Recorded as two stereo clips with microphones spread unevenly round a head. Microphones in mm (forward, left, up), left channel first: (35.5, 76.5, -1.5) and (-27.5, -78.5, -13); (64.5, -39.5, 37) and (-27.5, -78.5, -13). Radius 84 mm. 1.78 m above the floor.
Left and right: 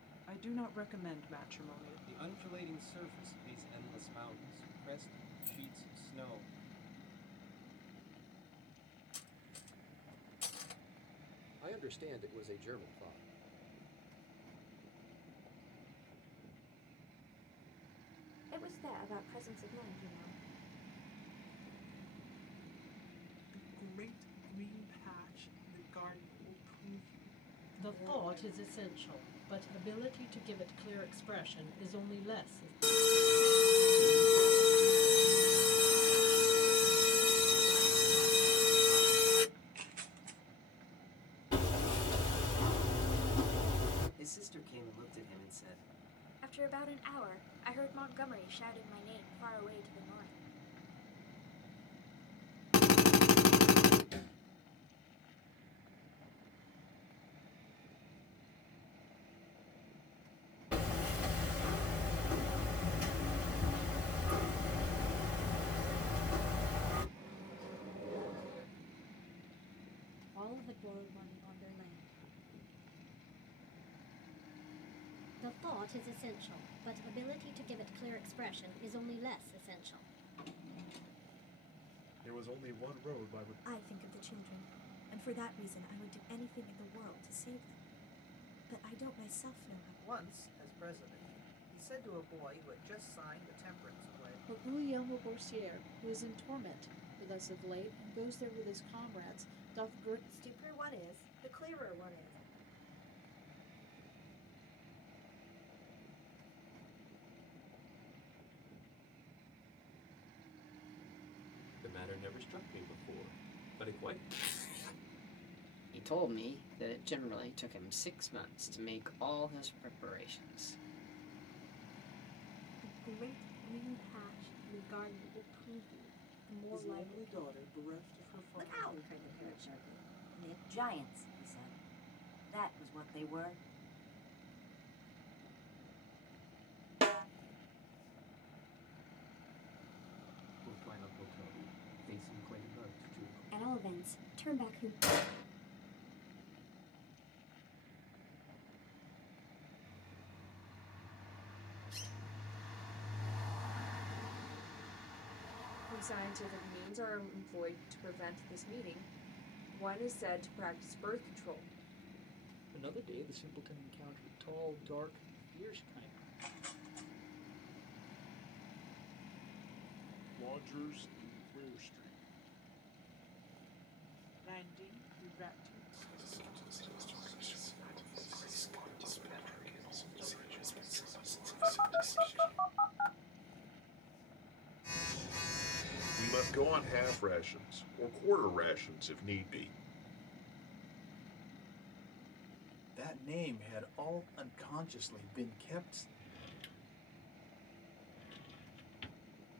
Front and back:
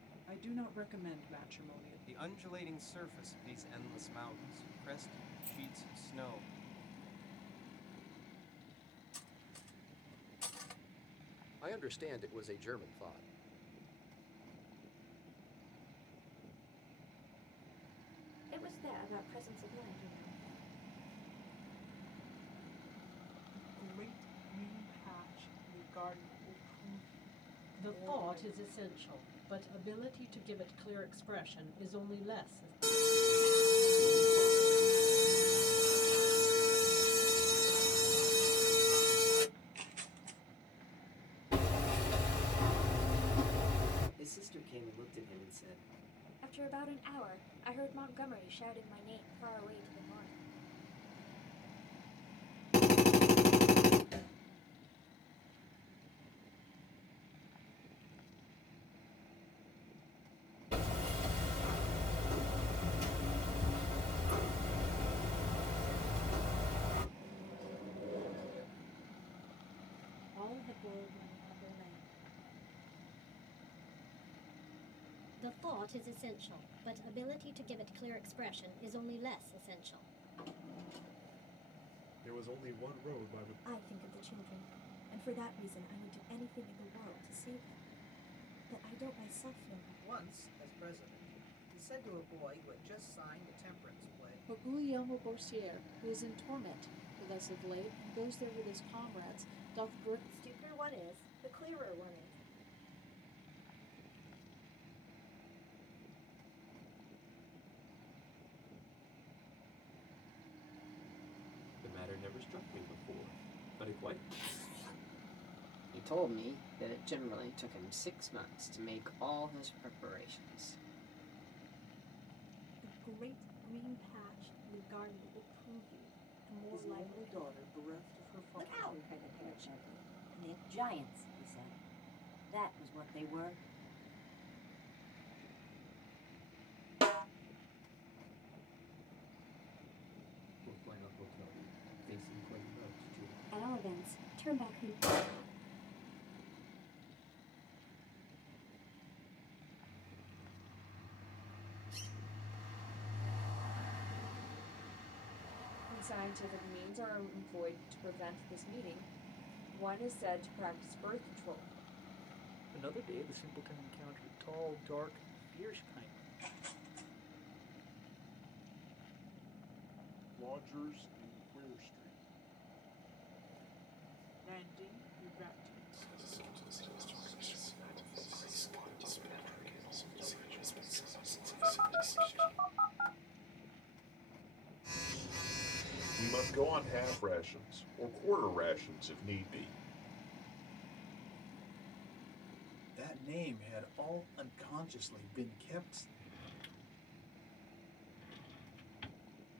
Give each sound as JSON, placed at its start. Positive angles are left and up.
{"t": 0.3, "sound": "a woman speaking", "azimuth_deg": 150, "distance_m": 0.9}
{"t": 2.1, "sound": "a man speaking", "azimuth_deg": -50, "distance_m": 0.8}
{"t": 5.4, "sound": "keys jangling", "azimuth_deg": 140, "distance_m": 1.5}
{"t": 9.1, "sound": "cutlery clinking", "azimuth_deg": 50, "distance_m": 1.0}
{"t": 11.6, "sound": "a man speaking", "azimuth_deg": -55, "distance_m": 0.5}
{"t": 18.5, "sound": "a woman speaking", "azimuth_deg": 170, "distance_m": 1.0}
{"t": 23.5, "sound": "a woman speaking", "azimuth_deg": 100, "distance_m": 1.1}
{"t": 27.8, "sound": "a woman speaking", "azimuth_deg": 125, "distance_m": 1.6}
{"t": 32.8, "sound": "an alarm", "azimuth_deg": 130, "distance_m": 1.6}
{"t": 39.5, "sound": "tearing paper", "azimuth_deg": -155, "distance_m": 0.5}
{"t": 41.5, "sound": "hammering", "azimuth_deg": 115, "distance_m": 1.8}
{"t": 44.2, "sound": "a man speaking", "azimuth_deg": 140, "distance_m": 1.4}
{"t": 46.4, "sound": "a woman speaking", "azimuth_deg": 65, "distance_m": 1.0}
{"t": 52.7, "sound": "a drill", "azimuth_deg": 70, "distance_m": 0.7}
{"t": 54.1, "sound": "a thud", "azimuth_deg": 60, "distance_m": 2.0}
{"t": 60.7, "sound": "hammering", "azimuth_deg": 165, "distance_m": 1.6}
{"t": 67.2, "sound": "a microwave", "azimuth_deg": 180, "distance_m": 1.2}
{"t": 70.3, "sound": "a woman speaking", "azimuth_deg": -165, "distance_m": 0.6}
{"t": 75.4, "sound": "a woman speaking", "azimuth_deg": -140, "distance_m": 0.7}
{"t": 80.2, "sound": "a drawer", "azimuth_deg": 45, "distance_m": 1.2}
{"t": 82.2, "sound": "a man speaking", "azimuth_deg": -160, "distance_m": 1.2}
{"t": 83.7, "sound": "a woman speaking", "azimuth_deg": 115, "distance_m": 0.8}
{"t": 90.0, "sound": "a man speaking", "azimuth_deg": 165, "distance_m": 1.2}
{"t": 94.5, "sound": "a woman speaking", "azimuth_deg": -115, "distance_m": 0.5}
{"t": 100.3, "sound": "a woman speaking", "azimuth_deg": 135, "distance_m": 1.5}
{"t": 111.8, "sound": "a man speaking", "azimuth_deg": 130, "distance_m": 1.2}
{"t": 114.3, "sound": "a zipper", "azimuth_deg": 100, "distance_m": 0.5}
{"t": 115.9, "sound": "a man speaking", "azimuth_deg": 115, "distance_m": 0.9}
{"t": 122.8, "sound": "a woman speaking", "azimuth_deg": 150, "distance_m": 1.0}
{"t": 126.7, "sound": "a woman speaking", "azimuth_deg": 110, "distance_m": 1.4}
{"t": 128.6, "sound": "a woman speaking", "azimuth_deg": -140, "distance_m": 0.8}
{"t": 130.6, "sound": "a woman speaking", "azimuth_deg": 140, "distance_m": 1.3}
{"t": 137.0, "sound": "a snare drum", "azimuth_deg": -125, "distance_m": 0.8}
{"t": 140.6, "sound": "a man speaking", "azimuth_deg": 165, "distance_m": 0.7}
{"t": 143.5, "sound": "a woman speaking", "azimuth_deg": 120, "distance_m": 1.1}
{"t": 145.0, "sound": "a gunshot", "azimuth_deg": 65, "distance_m": 1.2}
{"t": 149.8, "sound": "a bird", "azimuth_deg": 155, "distance_m": 1.2}
{"t": 155.9, "sound": "a woman speaking", "azimuth_deg": 140, "distance_m": 1.1}
{"t": 162.7, "sound": "a man speaking", "azimuth_deg": -60, "distance_m": 0.6}
{"t": 166.2, "sound": "tearing paper", "azimuth_deg": 145, "distance_m": 1.4}
{"t": 170.4, "sound": "a man speaking", "azimuth_deg": 120, "distance_m": 0.5}
{"t": 174.4, "sound": "a woman speaking", "azimuth_deg": 130, "distance_m": 1.3}
{"t": 175.9, "sound": "whispering", "azimuth_deg": -150, "distance_m": 0.6}
{"t": 181.6, "sound": "a phone buzzing", "azimuth_deg": 115, "distance_m": 1.7}
{"t": 186.2, "sound": "a man speaking", "azimuth_deg": 80, "distance_m": 1.1}
{"t": 192.9, "sound": "a man speaking", "azimuth_deg": 145, "distance_m": 1.2}
{"t": 196.2, "sound": "a drawer", "azimuth_deg": 90, "distance_m": 1.8}